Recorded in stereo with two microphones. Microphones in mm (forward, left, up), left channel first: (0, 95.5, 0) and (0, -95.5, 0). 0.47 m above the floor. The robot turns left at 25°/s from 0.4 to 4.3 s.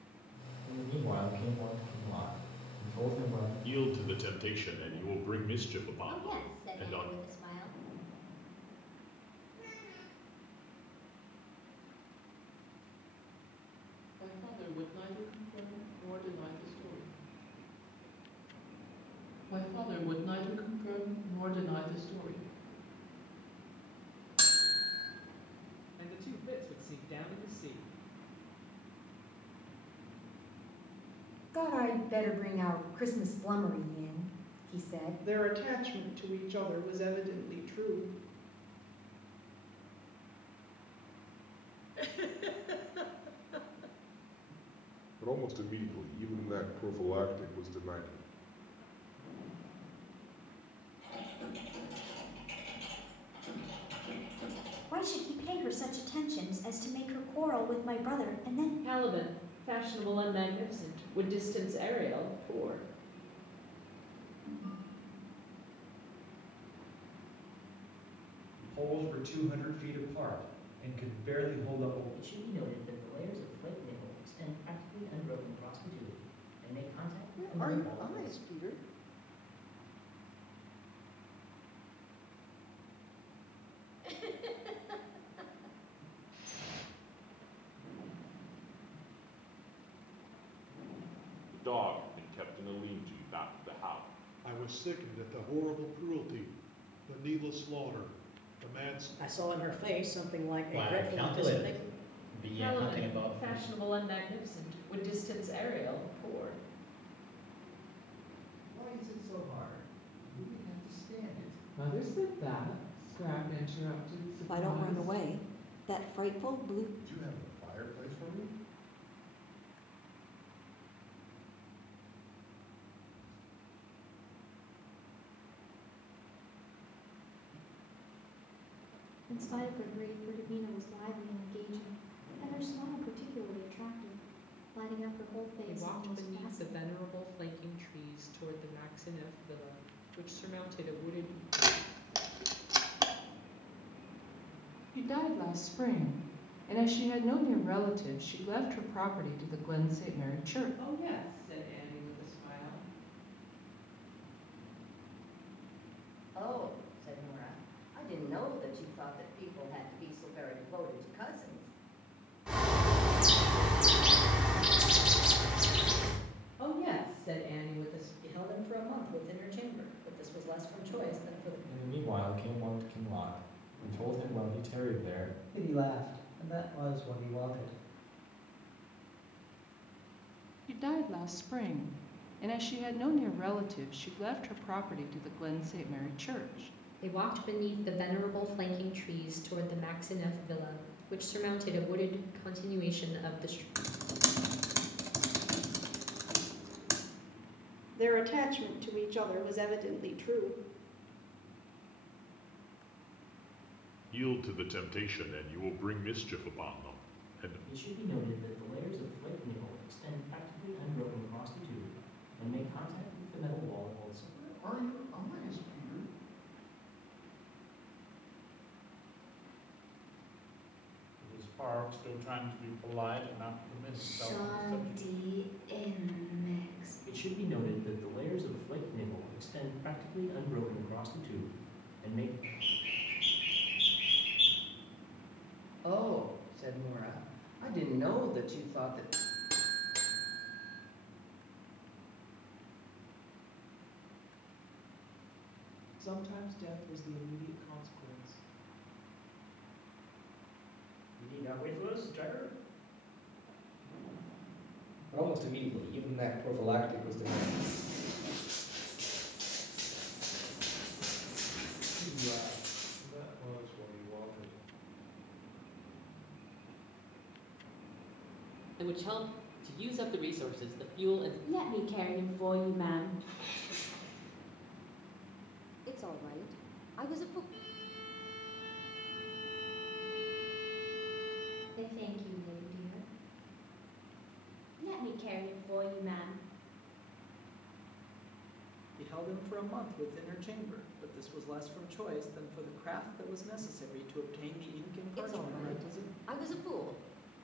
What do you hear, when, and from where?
0.7 s a man speaking: 105° right, 4 m; by 3.5 s 175° right, 4 m
3.6 s a man speaking: 35° left (ahead or behind), 1.2 m; by 7.1 s 30° left (ahead or behind), 1.2 m
6.1 s a woman speaking: 20° left (ahead or behind), 1.3 m
9.5 s a child speaking: 5° left (ahead or behind), 4.5 m
14.2 s a woman speaking: 65° left (ahead or behind), 3 m
19.5 s a woman speaking: 65° left (ahead or behind), 2.5 m
24.4 s a bell: 25° right (ahead or behind), 1.2 m
26.0 s a man speaking: 25° left (ahead or behind), 0.8 m
31.5 s a woman speaking: 10° left (ahead or behind), 2 m
35.2 s a woman speaking: 50° right (ahead or behind), 1.6 m
42.0 s a giggle: 70° left (ahead or behind), 0.8 m
45.2 s a man speaking: 20° left (ahead or behind), 1.1 m
51.0 s typing on a keyboard: 30° left (ahead or behind), 4 m
54.9 s a woman speaking: 15° left (ahead or behind), 2 m
58.8 s a woman speaking: 35° right (ahead or behind), 1.0 m
64.5 s a ringtone: 35° right (ahead or behind), 2.5 m
68.6 s a man speaking: 60° right (ahead or behind), 2.5 m
72.2 s a man speaking: 45° left (ahead or behind), 4.5 m
77.4 s a man speaking: 20° left (ahead or behind), 1.0 m
84.0 s a giggle: 5° right (ahead or behind), 2.0 m
86.3 s dripping: 45° right (ahead or behind), 1.3 m
91.5 s a man speaking: 20° right (ahead or behind), 1.1 m
94.4 s a man speaking: 40° right (ahead or behind), 1.0 m
99.2 s a man speaking: 45° right (ahead or behind), 1.1 m
100.7 s a man speaking: 55° right (ahead or behind), 1.8 m
102.6 s a woman speaking: 45° left (ahead or behind), 2.5 m
108.7 s a man speaking: 35° right (ahead or behind), 3.5 m
111.8 s a woman speaking: 25° left (ahead or behind), 1.4 m
114.5 s a woman speaking: 30° left (ahead or behind), 0.8 m
117.0 s a man speaking: 15° right (ahead or behind), 2.5 m
123.1 s whispering: 35° left (ahead or behind), 1.2 m
129.3 s a woman speaking: 30° left (ahead or behind), 1.3 m
135.7 s a woman speaking: 50° left (ahead or behind), 1.1 m
141.5 s a camera shutter: 20° right (ahead or behind), 0.6 m
144.9 s a woman speaking: 15° left (ahead or behind), 1.5 m
150.8 s a woman speaking: 45° left (ahead or behind), 2.5 m
156.3 s a woman speaking: 5° left (ahead or behind), 3 m
162.5 s a bird: 5° right (ahead or behind), 1.1 m
166.6 s a woman speaking: 35° left (ahead or behind), 1.6 m
168.2 s a man speaking: 50° right (ahead or behind), 2 m
171.7 s a man speaking: 30° right (ahead or behind), 2 m
175.5 s a man speaking: 20° left (ahead or behind), 4 m
180.7 s a woman speaking: centre (ahead or behind), 0.7 m
187.0 s a woman speaking: 45° left (ahead or behind), 1.3 m
193.8 s typing on a keyboard: 15° right (ahead or behind), 0.6 m
198.0 s a woman speaking: 40° right (ahead or behind), 1.0 m
204.1 s a man speaking: 5° left (ahead or behind), 0.8 m
207.7 s a man speaking: 30° left (ahead or behind), 3.5 m
214.3 s a man speaking: 20° left (ahead or behind), 3.5 m
221.2 s a man speaking: 10° right (ahead or behind), 1.9 m
223.9 s a woman speaking: 55° left (ahead or behind), 2.5 m
227.1 s a man speaking: 65° left (ahead or behind), 2.5 m
232.4 s a bird: 30° left (ahead or behind), 1.7 m
235.8 s a woman speaking: 55° right (ahead or behind), 1.6 m
239.1 s a buzzer: 45° right (ahead or behind), 1.0 m
246.0 s a woman speaking: 45° left (ahead or behind), 1.7 m
251.2 s a man speaking: 65° left (ahead or behind), 3.5 m
255.1 s a man speaking: 35° right (ahead or behind), 2.5 m
257.2 s running footsteps: 45° right (ahead or behind), 4 m; by 263.0 s 30° left (ahead or behind), 2 m
262.0 s a man speaking: 55° right (ahead or behind), 1.9 m
268.8 s a man speaking: 25° right (ahead or behind), 1.1 m
271.5 s a woman speaking: 25° left (ahead or behind), 1.7 m
273.2 s a sneeze: 10° left (ahead or behind), 4.5 m
275.9 s a woman speaking: 15° left (ahead or behind), 0.8 m
277.5 s a violin: 40° right (ahead or behind), 0.8 m
281.8 s a woman speaking: 60° right (ahead or behind), 2 m
284.8 s a woman speaking: 60° right (ahead or behind), 1.7 m
289.0 s a man speaking: 5° right (ahead or behind), 1.1 m
295.2 s a woman speaking: centre (ahead or behind), 1.5 m